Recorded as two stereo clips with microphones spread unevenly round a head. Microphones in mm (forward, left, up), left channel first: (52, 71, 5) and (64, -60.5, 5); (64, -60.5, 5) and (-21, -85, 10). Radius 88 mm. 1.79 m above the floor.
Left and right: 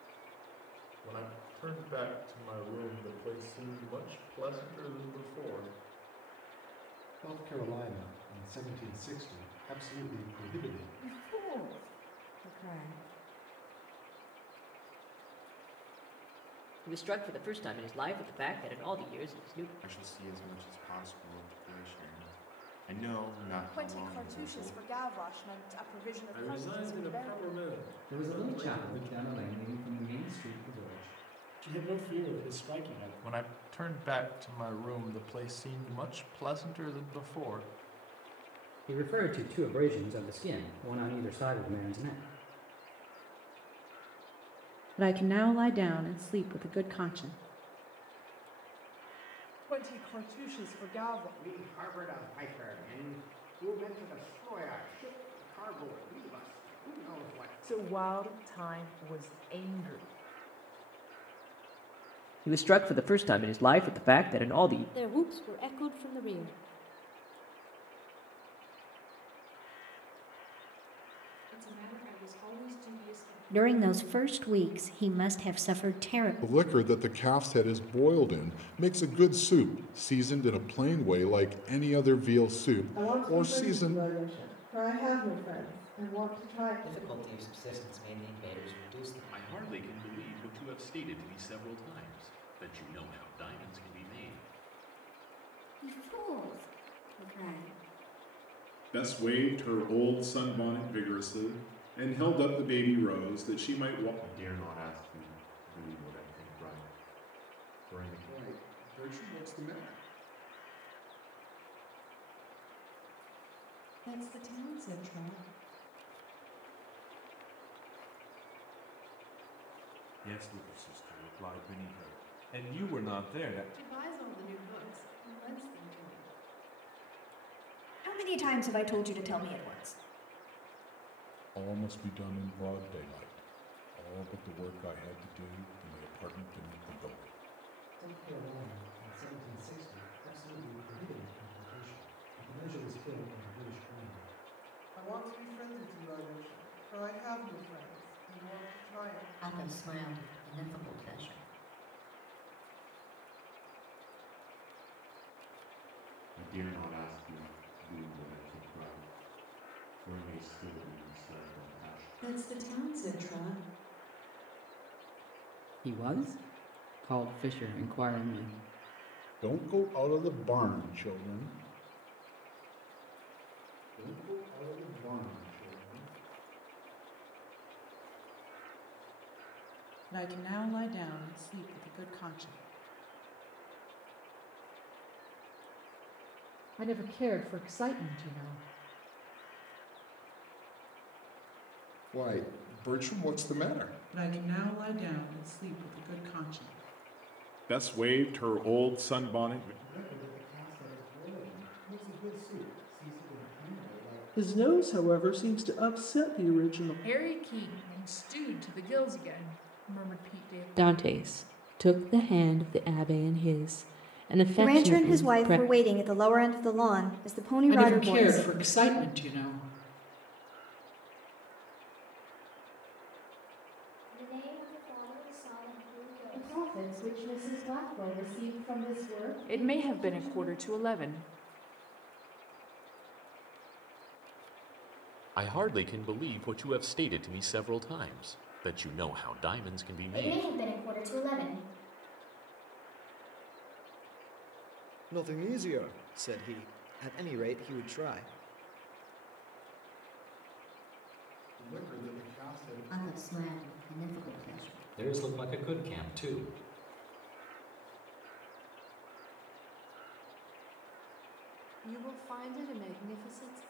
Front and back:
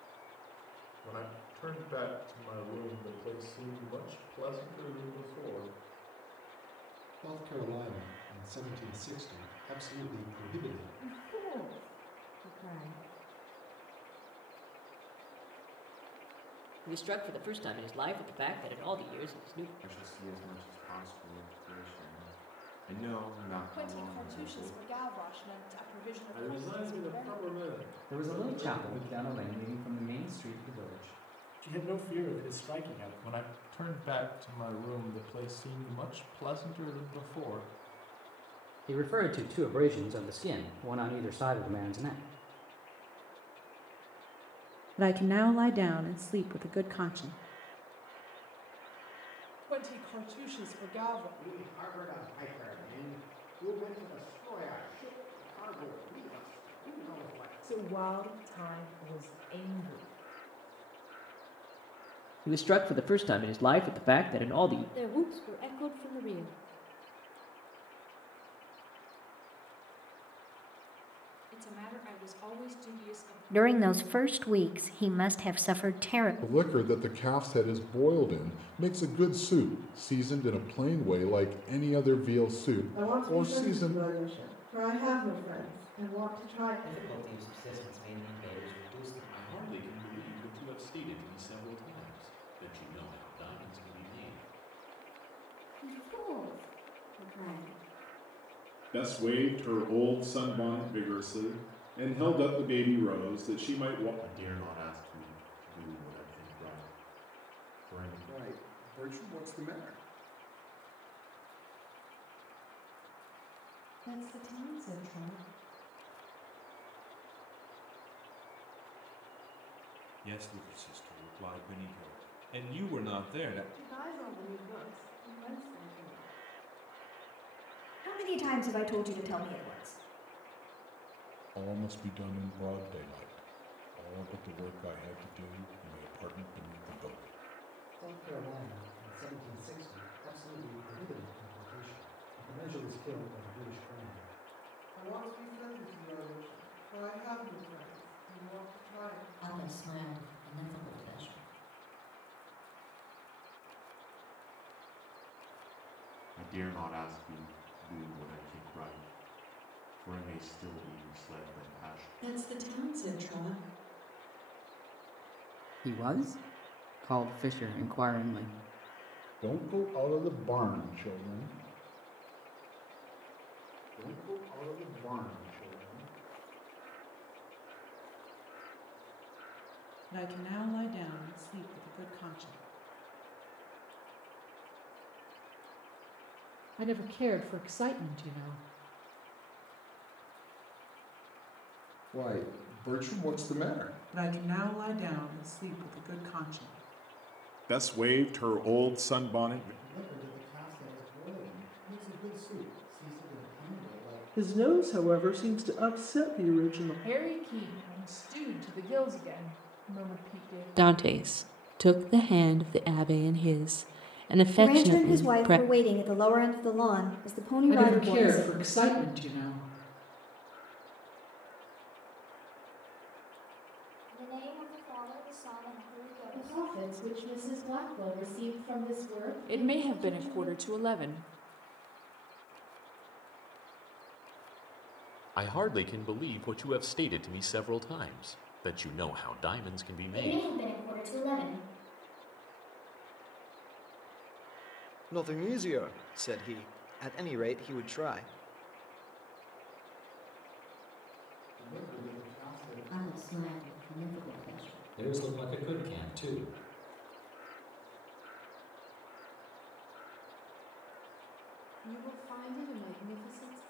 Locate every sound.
1.0 s a man speaking: 35° right, 5.5 m; by 5.7 s 5° left, 6 m
7.2 s a man speaking: 175° left, 3.5 m
11.0 s a woman speaking: 55° left, 1.9 m
16.9 s a man speaking: 175° right, 1.4 m
19.8 s a man speaking: 65° left, 2 m
23.8 s a woman speaking: 30° left, 2.5 m
26.3 s a man speaking: 130° left, 3.5 m
28.1 s a man speaking: 110° right, 2.5 m
31.6 s a man speaking: 50° right, 4 m
33.2 s a man speaking: 5° left, 1.7 m
38.9 s a man speaking: 125° right, 1.2 m
45.0 s a woman speaking: 155° right, 0.5 m
49.7 s a woman speaking: 175° left, 1.7 m
51.4 s a man speaking: 5° right, 4 m
57.6 s a woman speaking: 15° left, 1.1 m
62.5 s a man speaking: 35° left, 0.5 m
65.0 s a woman speaking: 50° left, 1.1 m
71.5 s a woman speaking: 75° right, 6 m
73.5 s a woman speaking: 100° right, 0.9 m
76.4 s a man speaking: 65° left, 0.9 m
83.0 s a woman speaking: 155° right, 8.5 m
86.8 s a man speaking: 45° left, 7 m
89.3 s a man speaking: 15° left, 4.5 m
95.8 s a woman speaking: 60° left, 4.5 m
98.9 s a man speaking: 135° left, 3.5 m
104.2 s a man speaking: straight behind, 5 m
108.3 s a man speaking: 100° right, 4.5 m
114.0 s a woman speaking: 60° left, 2.5 m
120.2 s a man speaking: 175° left, 1.5 m
123.7 s a woman speaking: 90° left, 3.5 m
128.0 s a woman speaking: 60° left, 3 m
131.6 s a man speaking: 160° left, 1.4 m
138.0 s a man speaking: 100° right, 7 m
145.0 s a woman speaking: 25° left, 8 m
149.4 s a woman speaking: 15° left, 7 m
156.4 s a man speaking: 80° right, 3 m
162.2 s a woman speaking: 170° left, 6 m
165.8 s a man speaking: 130° right, 0.8 m
169.4 s a man speaking: 60° left, 1.4 m
174.0 s a man speaking: 65° right, 5 m
180.1 s a woman speaking: 35° left, 2 m
186.8 s a woman speaking: 160° right, 0.7 m
192.1 s a man speaking: 70° left, 2 m
194.1 s a woman speaking: 110° right, 3 m
197.7 s a man speaking: 155° right, 0.7 m
199.8 s a man speaking: 135° right, 8 m
204.4 s a woman speaking: 135° left, 0.9 m
207.0 s a woman speaking: 125° left, 1.6 m
210.8 s a woman speaking: 145° right, 0.5 m
214.6 s a woman speaking: straight ahead, 1.0 m
217.7 s a woman speaking: 65° left, 4 m
224.1 s a woman speaking: 125° right, 10 m
226.3 s a woman speaking: 175° right, 7 m
229.5 s a woman speaking: straight behind, 0.7 m
235.4 s a man speaking: 25° right, 0.8 m
240.1 s a woman speaking: 30° left, 9 m
245.1 s a man speaking: 65° right, 0.8 m
251.6 s a man speaking: straight ahead, 9.5 m
252.9 s a woman speaking: 30° left, 3.5 m
255.0 s a man speaking: 15° left, 4.5 m
261.8 s a woman speaking: 5° left, 1.8 m